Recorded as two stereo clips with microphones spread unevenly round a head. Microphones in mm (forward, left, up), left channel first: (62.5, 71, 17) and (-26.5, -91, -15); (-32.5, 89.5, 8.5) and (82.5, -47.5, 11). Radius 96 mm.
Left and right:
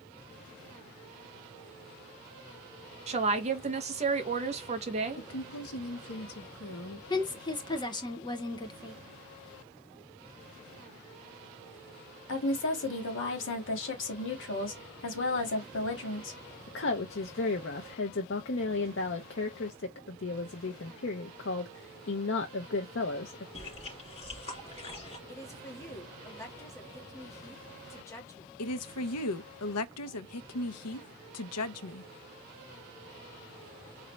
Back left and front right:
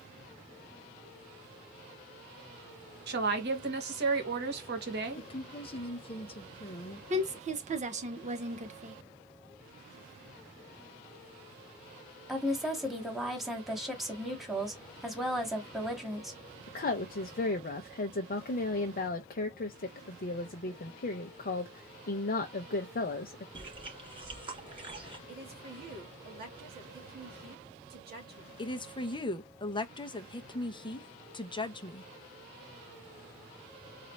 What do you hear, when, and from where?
3.1 s a woman speaking: 75° right, 1.0 m
5.2 s a woman speaking: 75° left, 1.0 m
7.1 s a woman speaking: 10° right, 1.0 m
12.3 s a woman speaking: 40° left, 1.8 m
16.7 s a woman speaking: 95° left, 0.6 m
23.6 s chewing: 10° left, 2.5 m
25.3 s a woman speaking: 15° right, 1.8 m
28.6 s a woman speaking: 65° left, 0.7 m